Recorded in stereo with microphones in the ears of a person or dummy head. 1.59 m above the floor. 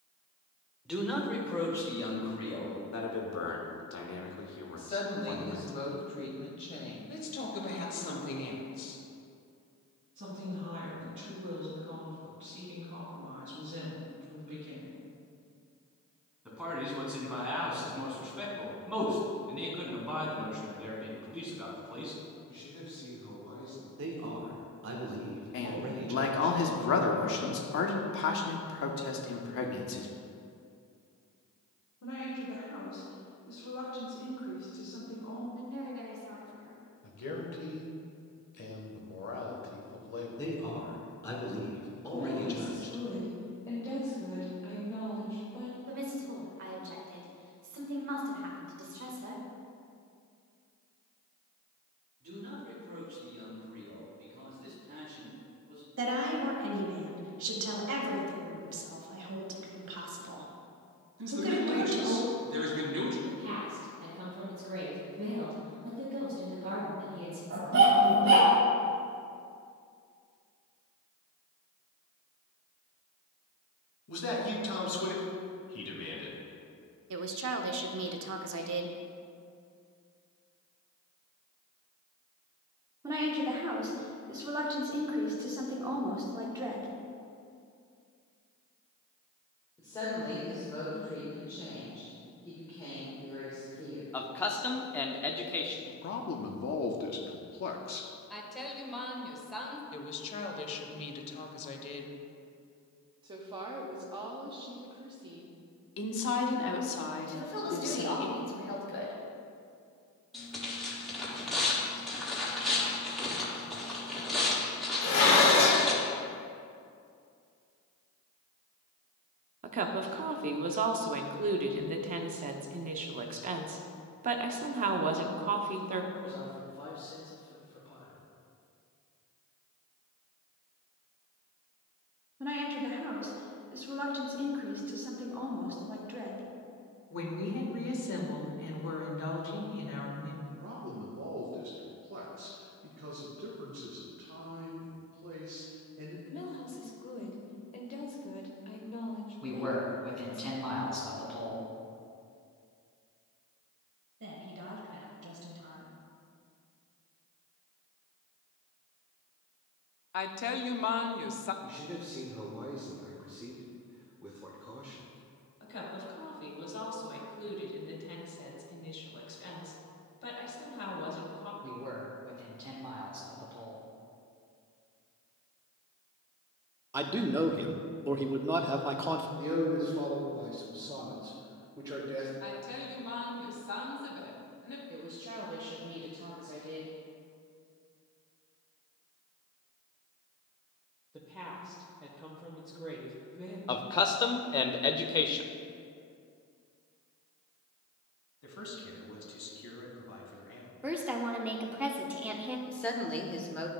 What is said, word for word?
Do not reproach the young Creole. That have been burned with dynamically humorous Suddenly, his appointment. mode of treatment changed. Let's talk about something else. Something higher than two wills in conflict, seeking compromise was imminent from the beginning. The parties what's in my house is most respectful. Most. And they couldn't abide the notion of there being police about the place. You should have seen how wisely. They are, I believe, and ready. Like all his brother Russians, ardent, passionate protest impregnates his. When I entered the house, this reluctance increased to something almost. I'm very, very sorry for her. A guarantee and the morality of labor. They are, I believe, already judged. Good, and does good, I acknowledge, but... But Missus Fuller, I objected. Something must have happened to distress her. Do not reproach the young Creole, because this passion was... That I or any man should tell everything of himself, I hold to be impossible. Since the Middle Ages, there has been no past had come from its grave, veiled, like the ghost in the garden that he had seen. Was that you, Tom Swift? He demanded. It was childish of me to talk as I did. When I entered the house, this reluctance increased to something almost like dread. Suddenly, his mode of treatment changed. He became very severe. Of custom and education. The problem involved is complex. I tell you, man, your son. It was childish of me to talk as I did. So far, it was all she could perceive. Inside and outside, the sea means real good. A cup of coffee was also included in the ten cents initial expense, but I somehow wasn't coffee thirsty. I was offered five cents for pie. When I entered the house, this reluctance increased to something almost like dread. When we had reassembled and were indulging in our the problem involved is complex because of differences in time, place, and Millhouse is good and does good, I acknowledge. We were within ten miles of the pole. Then he died kind of just in time. I tell you, man, your son. You should have seen how wisely I proceeded, with what caution. A cup of coffee was also included in the ten cents initial expense, but I somehow wasn't caught. We were within ten miles of the pole. I do know him, or he would not have my confidence. The ode is followed by some sonnets, which are death. I tell you, man, your son's a bit. It was childish of me to talk as I did. The past had come from its grave. Of custom and education. Their first care was to secure and provide for their animals. First, I want to make a present to Aunt Henny. Suddenly, his mode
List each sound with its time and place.
0.8 s a man speaking: centre (ahead or behind), 1.1 m; by 2.8 s 35° left (ahead or behind), 1.9 m
2.9 s a man speaking: 75° left (ahead or behind), 0.9 m
4.7 s a woman speaking: 40° left (ahead or behind), 1.4 m
7.1 s a man speaking: 50° left (ahead or behind), 1.0 m
10.2 s a woman speaking: 30° right (ahead or behind), 2.5 m
16.4 s a man speaking: 5° right (ahead or behind), 2 m
22.5 s a man speaking: 25° left (ahead or behind), 2.5 m
24.0 s a man speaking: 65° right (ahead or behind), 1.1 m
25.5 s a man speaking: 55° left (ahead or behind), 0.9 m
32.0 s a woman speaking: 80° left, 1.3 m
35.5 s a woman speaking: 70° right (ahead or behind), 2.5 m
37.0 s a man speaking: 55° left (ahead or behind), 1.1 m
40.4 s a man speaking: 20° left (ahead or behind), 2.5 m
42.1 s a woman speaking: 20° left (ahead or behind), 1.5 m
45.9 s a woman speaking: 55° right (ahead or behind), 1.5 m
52.2 s a man speaking: 40° right (ahead or behind), 2.5 m
56.0 s a woman speaking: 70° right (ahead or behind), 1.7 m
61.2 s a man speaking: 75° right (ahead or behind), 1.9 m
63.2 s a woman speaking: 35° right (ahead or behind), 2 m
67.5 s a dog barking: 60° right (ahead or behind), 2.5 m
74.1 s a man speaking: 85° left, 2.5 m
77.1 s a woman speaking: 70° right (ahead or behind), 0.6 m
83.0 s a woman speaking: 15° right (ahead or behind), 1.0 m
89.8 s a woman speaking: 20° left (ahead or behind), 1.5 m
94.1 s a man speaking: 15° left (ahead or behind), 0.5 m
95.9 s a man speaking: 45° left (ahead or behind), 0.7 m
98.3 s a woman speaking: centre (ahead or behind), 1.3 m
99.9 s a woman speaking: 35° left (ahead or behind), 1.0 m
103.2 s a woman speaking: 20° right (ahead or behind), 0.5 m
106.0 s a woman speaking: 65° left (ahead or behind), 1.0 m
107.3 s a woman speaking: 65° left (ahead or behind), 1.8 m
110.3 s tearing paper: centre (ahead or behind), 1.5 m
115.0 s dishes clattering: 55° left (ahead or behind), 1.6 m
119.6 s a woman speaking: 40° right (ahead or behind), 0.6 m
126.1 s a man speaking: 25° left (ahead or behind), 0.6 m
132.4 s a woman speaking: 10° right (ahead or behind), 1.5 m
137.1 s a woman speaking: 65° left (ahead or behind), 1.3 m
140.4 s a man speaking: 60° right (ahead or behind), 1.1 m
146.2 s a woman speaking: 40° left (ahead or behind), 1.1 m
149.4 s a man speaking: 5° left (ahead or behind), 2.5 m
154.2 s a woman speaking: 60° right (ahead or behind), 1.2 m
160.1 s a woman speaking: 55° left (ahead or behind), 0.6 m
161.6 s a man speaking: 5° right (ahead or behind), 0.7 m
165.6 s a woman speaking: 60° left (ahead or behind), 2.5 m
171.6 s a man speaking: 20° right (ahead or behind), 0.9 m
176.9 s a man speaking: 15° right (ahead or behind), 0.6 m
179.4 s a man speaking: 20° right (ahead or behind), 1.2 m
182.4 s a woman speaking: 75° left (ahead or behind), 1.9 m
184.9 s a woman speaking: 40° right (ahead or behind), 0.8 m
191.1 s a woman speaking: 5° right (ahead or behind), 1.0 m
193.7 s a man speaking: 20° left (ahead or behind), 0.5 m
198.4 s a man speaking: 70° left (ahead or behind), 1.5 m
200.8 s a woman speaking: 10° right (ahead or behind), 0.8 m
202.7 s a woman speaking: 10° left (ahead or behind), 0.7 m